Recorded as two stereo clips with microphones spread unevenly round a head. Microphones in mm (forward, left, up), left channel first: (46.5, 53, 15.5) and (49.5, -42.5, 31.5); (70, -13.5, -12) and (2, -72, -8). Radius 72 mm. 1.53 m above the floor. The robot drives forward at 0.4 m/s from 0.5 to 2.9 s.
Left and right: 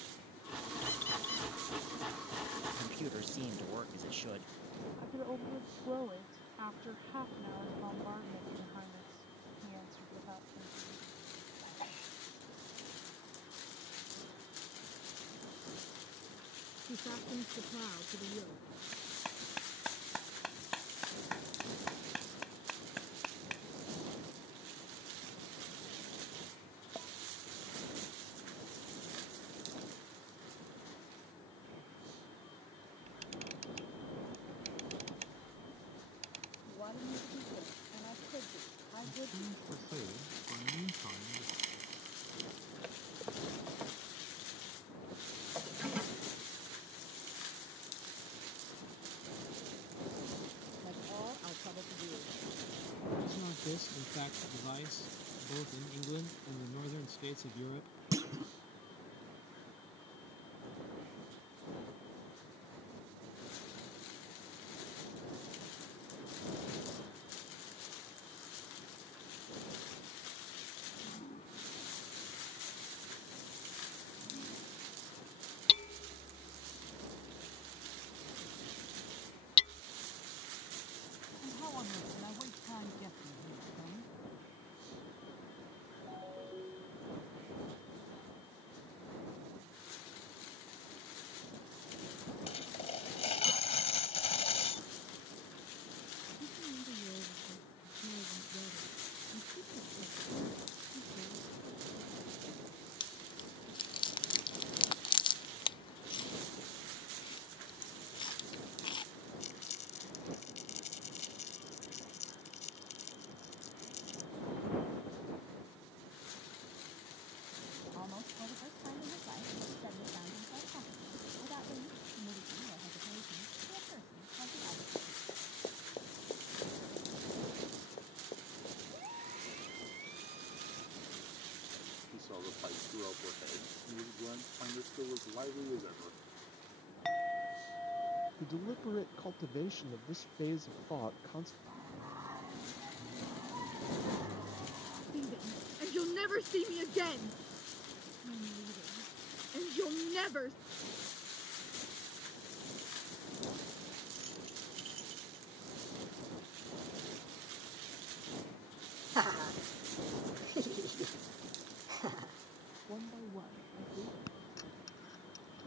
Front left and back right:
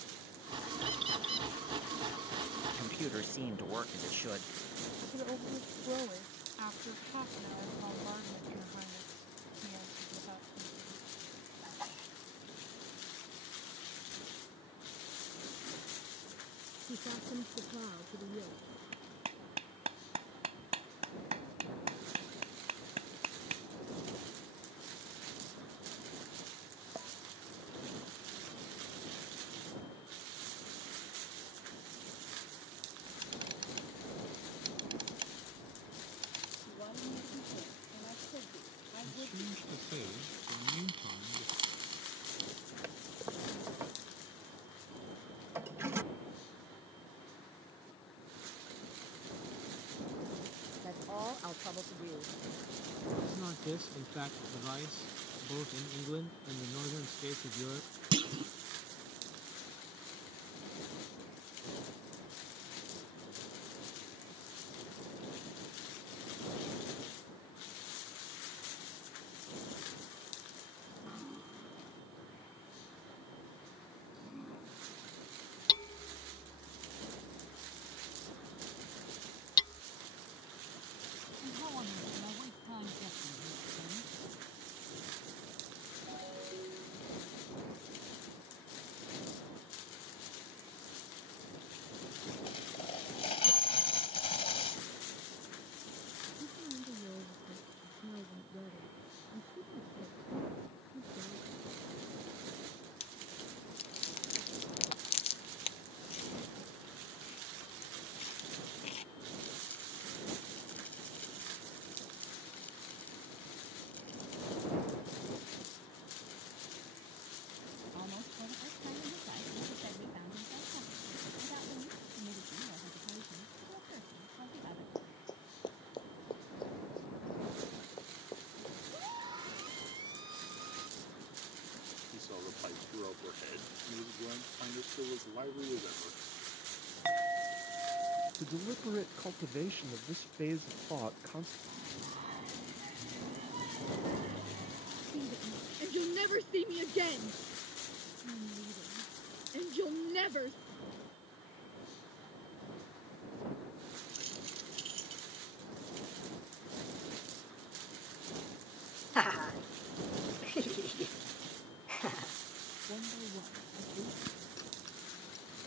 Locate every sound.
0.8 s a bird: 170° left
2.7 s a man speaking: 65° right; by 4.5 s 75° right
5.0 s a woman speaking: 155° right
11.6 s a sneeze: 140° left
16.9 s a woman speaking: 165° left
18.9 s a clap: straight behind
26.9 s a clink: straight behind
33.0 s a camera shutter: 120° right
36.7 s a woman speaking: 50° left
39.0 s a man speaking: 160° right
40.5 s crumpling: 115° right
42.8 s a toilet flushing: 140° right
50.8 s a woman speaking: 80° right
53.2 s a man speaking: 140° left
58.1 s a clunk: 145° right
70.9 s dripping: 135° left
75.7 s hammering: 80° left
81.4 s a man speaking: 165° left
86.1 s a ringtone: 155° right
92.5 s a dropped coin: 75° left
96.4 s a woman speaking: 145° left
103.0 s chewing: 65° left
109.4 s crumpling: 120° left
118.0 s a woman speaking: 160° right
125.0 s running footsteps: 25° left; by 128.8 s 100° left
128.9 s a scream: 110° right
132.1 s a man speaking: 150° right
137.1 s a clink: 165° right
138.4 s a man speaking: 160° left
141.7 s singing: 160° right
145.1 s a shout: 175° right
154.1 s keys jangling: 140° right
159.2 s laughter: 40° right
162.9 s a woman speaking: 160° right
164.3 s a dropped coin: 50° left